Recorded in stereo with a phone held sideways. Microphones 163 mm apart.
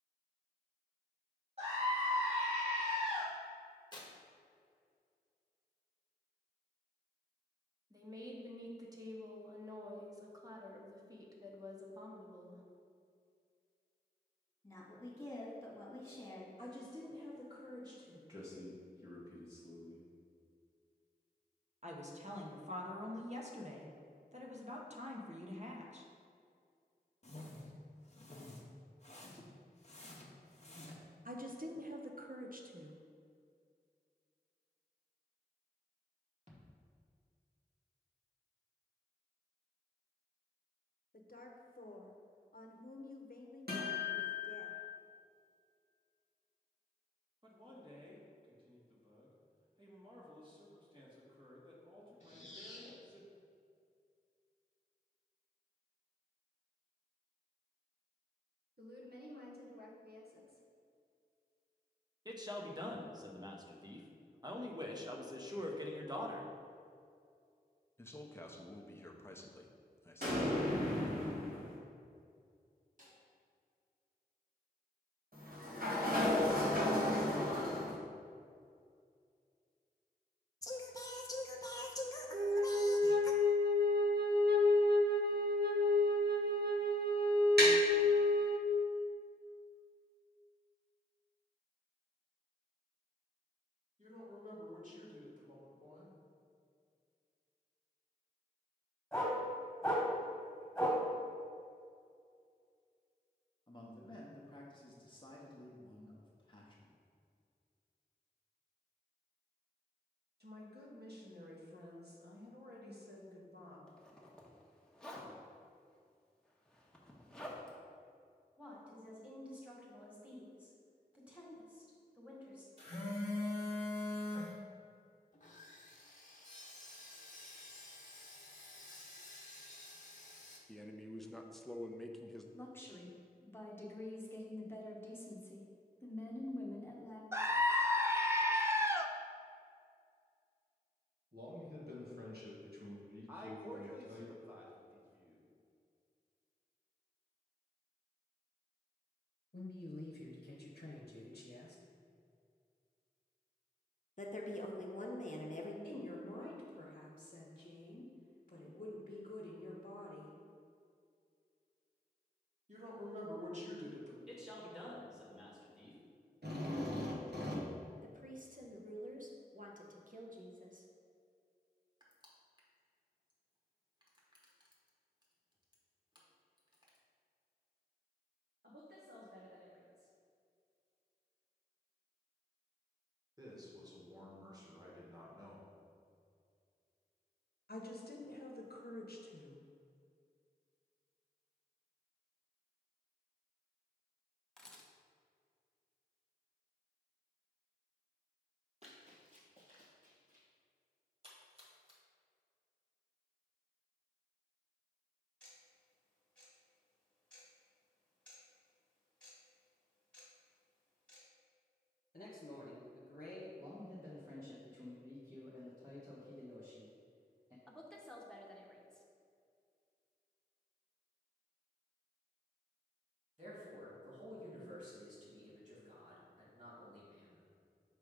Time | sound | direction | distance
1.6 | a scream | 40° right (ahead or behind) | 0.8 m
3.9 | tearing paper | 25° left (ahead or behind) | 1.0 m
7.9 | a woman speaking | 20° right (ahead or behind) | 0.9 m
14.6 | a woman speaking | 15° left (ahead or behind) | 1.6 m
16.6 | a woman speaking | 25° right (ahead or behind) | 1.6 m
18.3 | a man speaking | 30° right (ahead or behind) | 1.5 m
21.8 | a woman speaking | 45° right (ahead or behind) | 0.9 m
27.2 | a whoosh | 45° left (ahead or behind) | 0.8 m
31.2 | a woman speaking | 60° right (ahead or behind) | 0.6 m
36.5 | a thud | 45° right (ahead or behind) | 1.1 m
41.1 | a woman speaking | 60° left (ahead or behind) | 0.7 m
43.7 | a guitar | 75° right (ahead or behind) | 1.7 m
47.4 | a man speaking | 30° right (ahead or behind) | 1.5 m
52.2 | a squeak | 45° left (ahead or behind) | 1.1 m
58.8 | a woman speaking | 75° right (ahead or behind) | 1.1 m
62.2 | a man speaking | 25° right (ahead or behind) | 0.7 m
68.0 | a man speaking | 15° left (ahead or behind) | 0.6 m
70.2 | an explosion | 65° right (ahead or behind) | 2 m
73.0 | a snare drum | 50° right (ahead or behind) | 1.5 m
75.3 | a sliding door | 60° right (ahead or behind) | 1.0 m
80.6 | singing | 20° left (ahead or behind) | 0.6 m
82.3 | a flute | 80° right | 0.5 m
87.6 | tapping | 80° right | 1.6 m
94.0 | a woman speaking | 55° right (ahead or behind) | 2 m
99.1 | a dog barking | 5° left (ahead or behind) | 2 m
103.7 | a man speaking | 30° left (ahead or behind) | 0.8 m
110.4 | a woman speaking | 80° right | 1.3 m
113.9 | a zipper | 5° left (ahead or behind) | 0.9 m
118.6 | a woman speaking | 10° right (ahead or behind) | 1.9 m
122.8 | a phone buzzing | 45° right (ahead or behind) | 2.0 m
125.3 | sawing | 50° left (ahead or behind) | 0.9 m
130.7 | a man speaking | centre (ahead or behind) | 0.5 m
132.5 | a woman speaking | 15° left (ahead or behind) | 1.0 m
137.3 | a scream | 15° right (ahead or behind) | 0.5 m
141.3 | a man speaking | 75° right (ahead or behind) | 1.4 m
143.3 | a man speaking | 10° right (ahead or behind) | 1.1 m
149.5 | a man speaking | 80° left | 0.8 m
154.2 | a woman speaking | 50° left (ahead or behind) | 0.8 m
155.8 | a woman speaking | 55° left (ahead or behind) | 0.9 m
162.7 | a woman speaking | 45° right (ahead or behind) | 1.4 m
164.3 | a man speaking | 5° right (ahead or behind) | 1.7 m
166.4 | a drill | 85° right | 0.8 m
168.0 | a woman speaking | 55° right (ahead or behind) | 0.8 m
172.0 | crushing | 25° right (ahead or behind) | 1.0 m
178.6 | a woman speaking | 85° right | 0.9 m
183.4 | a man speaking | 25° right (ahead or behind) | 1.2 m
187.7 | a woman speaking | 70° left (ahead or behind) | 0.8 m
194.6 | a camera shutter | 5° left (ahead or behind) | 0.7 m
198.8 | running footsteps | 45° right (ahead or behind) | 1.8 m
201.2 | a splash | 35° right (ahead or behind) | 1.3 m
205.4 | ticking | 5° left (ahead or behind) | 1.9 m
212.1 | a man speaking | 55° left (ahead or behind) | 0.9 m
213.6 | a man speaking | 20° right (ahead or behind) | 0.9 m
217.7 | a woman speaking | 5° left (ahead or behind) | 1.0 m
223.4 | a man speaking | 50° right (ahead or behind) | 2 m